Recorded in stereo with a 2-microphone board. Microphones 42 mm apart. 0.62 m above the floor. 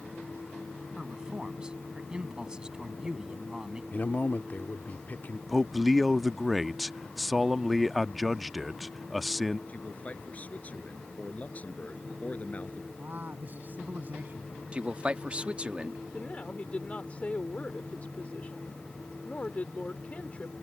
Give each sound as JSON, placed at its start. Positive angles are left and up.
{"t": 1.0, "sound": "a man speaking", "side_deg": -20}
{"t": 3.9, "sound": "a man speaking", "side_deg": 40}
{"t": 5.5, "sound": "a man speaking", "side_deg": 0}
{"t": 9.7, "sound": "a man speaking", "side_deg": 35}
{"t": 13.0, "sound": "a man speaking", "side_deg": -40}
{"t": 14.7, "sound": "a man speaking", "side_deg": -25}
{"t": 16.1, "sound": "a woman speaking", "side_deg": 30}